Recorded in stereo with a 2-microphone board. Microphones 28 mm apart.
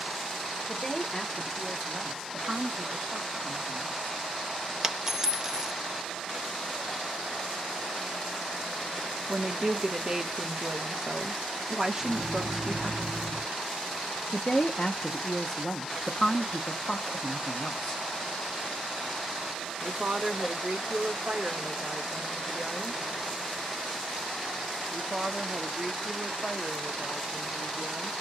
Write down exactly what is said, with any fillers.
The day after the year's rest, the fine people stopped something. When they do get a day to enjoy themselves, why shouldn't folks be happy? The day after the year's rent, the pine people talked of nothing else. My father had a great deal of fire in his eyes when he was young. My father had a great deal of fire in his eyes when he was young.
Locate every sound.
0.7 s a woman speaking: 25° left (ahead or behind), 1.1 m; by 4.2 s 60° right (ahead or behind), 1.7 m
4.8 s a dropped coin: 20° right (ahead or behind), 0.6 m
9.3 s a woman speaking: 20° right (ahead or behind), 0.9 m
12.0 s a microwave: 60° right (ahead or behind), 1.8 m
14.3 s a woman speaking: 20° left (ahead or behind), 0.6 m
19.8 s a woman speaking: 50° right (ahead or behind), 1.3 m
24.9 s a woman speaking: 10° right (ahead or behind), 0.5 m